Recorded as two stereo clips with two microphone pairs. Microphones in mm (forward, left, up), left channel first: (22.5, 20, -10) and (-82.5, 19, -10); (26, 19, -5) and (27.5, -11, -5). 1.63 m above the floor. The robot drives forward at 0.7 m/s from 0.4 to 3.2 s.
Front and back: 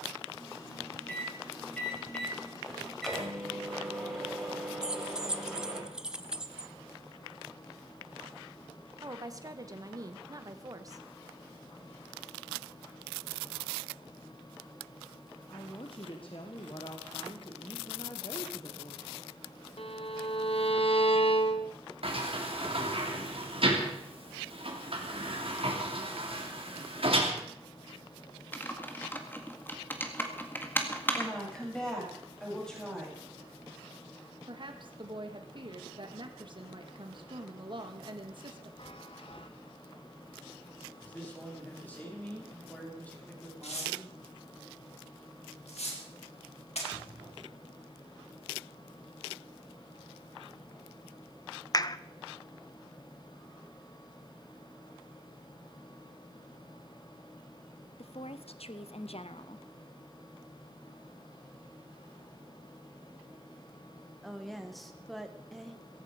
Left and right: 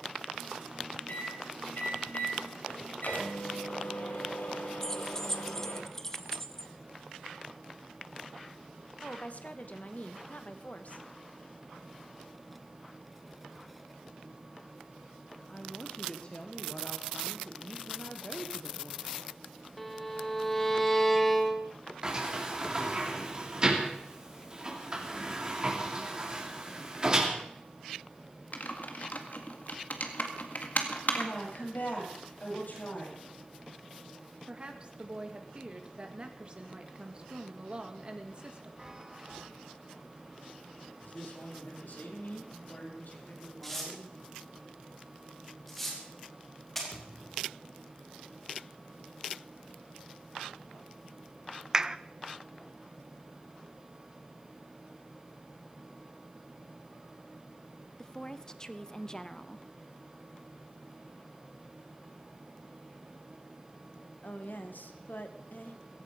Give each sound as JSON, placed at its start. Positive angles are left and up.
{"t": 1.1, "sound": "a microwave", "azimuth_deg": 75, "distance_m": 6.5}
{"t": 4.8, "sound": "keys jangling", "azimuth_deg": 120, "distance_m": 0.8}
{"t": 9.0, "sound": "a woman speaking", "azimuth_deg": 125, "distance_m": 1.4}
{"t": 15.5, "sound": "a woman speaking", "azimuth_deg": 35, "distance_m": 1.3}
{"t": 19.8, "sound": "a violin", "azimuth_deg": 10, "distance_m": 1.1}
{"t": 22.0, "sound": "a sliding door", "azimuth_deg": -150, "distance_m": 3.0}
{"t": 28.5, "sound": "typing on a keyboard", "azimuth_deg": 70, "distance_m": 1.9}
{"t": 31.1, "sound": "a woman speaking", "azimuth_deg": 85, "distance_m": 8.0}
{"t": 34.5, "sound": "a woman speaking", "azimuth_deg": -145, "distance_m": 1.6}
{"t": 38.8, "sound": "a chime", "azimuth_deg": -20, "distance_m": 0.9}
{"t": 41.0, "sound": "a man speaking", "azimuth_deg": 75, "distance_m": 5.0}
{"t": 43.6, "sound": "tearing paper", "azimuth_deg": 10, "distance_m": 4.5}
{"t": 46.9, "sound": "a thud", "azimuth_deg": 125, "distance_m": 2.5}
{"t": 51.7, "sound": "a clap", "azimuth_deg": -25, "distance_m": 0.5}
{"t": 58.0, "sound": "a woman speaking", "azimuth_deg": 20, "distance_m": 0.6}
{"t": 64.2, "sound": "a woman speaking", "azimuth_deg": 90, "distance_m": 1.6}